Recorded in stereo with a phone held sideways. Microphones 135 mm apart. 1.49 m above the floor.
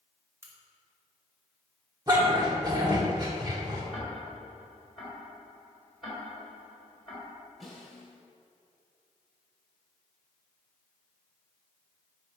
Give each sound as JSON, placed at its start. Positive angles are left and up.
{"t": 0.4, "sound": "a crack", "side_deg": -20, "distance_m": 1.5}
{"t": 2.1, "sound": "a dog barking", "side_deg": -30, "distance_m": 1.4}
{"t": 3.9, "sound": "ticking", "side_deg": 5, "distance_m": 2.5}
{"t": 7.6, "sound": "a snare drum", "side_deg": 0, "distance_m": 1.9}